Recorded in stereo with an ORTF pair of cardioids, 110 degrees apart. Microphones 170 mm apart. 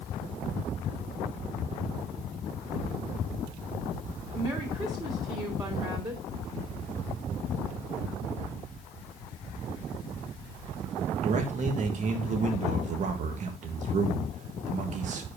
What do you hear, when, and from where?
4.3 s a woman speaking: 25° right, 3 m
11.2 s a man speaking: 50° right, 1.5 m